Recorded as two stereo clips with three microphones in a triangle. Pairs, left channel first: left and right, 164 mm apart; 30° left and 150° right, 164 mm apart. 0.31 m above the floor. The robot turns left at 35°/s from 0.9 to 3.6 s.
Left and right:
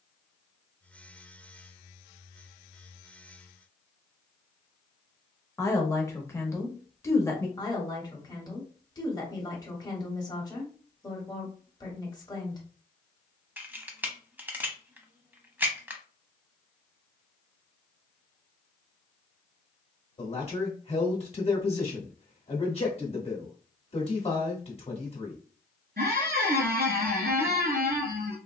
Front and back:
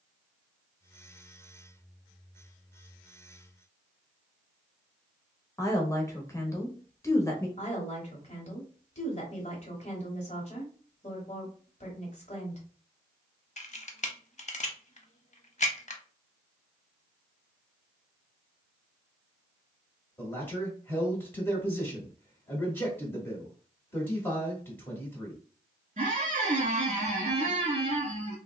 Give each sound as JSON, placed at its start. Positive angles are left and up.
{"t": 5.6, "sound": "a woman speaking", "azimuth_deg": 60, "distance_m": 0.9}
{"t": 7.6, "sound": "a woman speaking", "azimuth_deg": 40, "distance_m": 1.3}
{"t": 13.6, "sound": "a camera shutter", "azimuth_deg": -10, "distance_m": 0.6}
{"t": 20.2, "sound": "a man speaking", "azimuth_deg": 100, "distance_m": 1.2}
{"t": 26.0, "sound": "a squeak", "azimuth_deg": -105, "distance_m": 1.8}